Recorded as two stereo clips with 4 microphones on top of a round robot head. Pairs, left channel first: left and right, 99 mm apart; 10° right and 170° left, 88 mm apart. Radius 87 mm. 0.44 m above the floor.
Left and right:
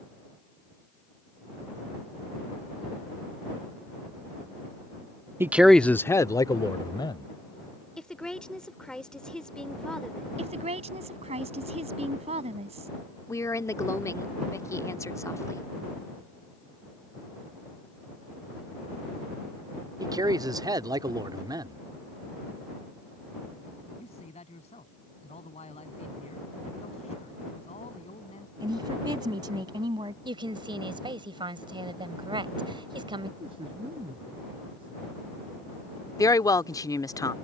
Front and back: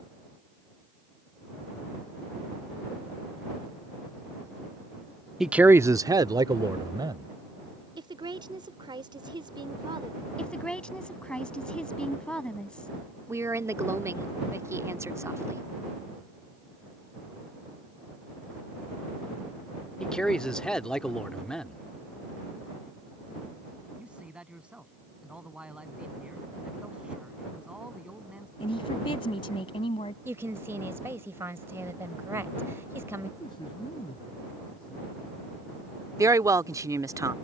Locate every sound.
5.4 s a man speaking: 105° right; by 7.3 s 130° left
8.0 s a woman speaking: 170° left
10.4 s a woman speaking: 90° right
13.3 s a woman speaking: 130° left
20.0 s a man speaking: 85° right
24.0 s a man speaking: 95° left
28.6 s a woman speaking: 40° right
30.2 s a woman speaking: 125° right
33.4 s a man speaking: 50° right
36.2 s a woman speaking: 130° left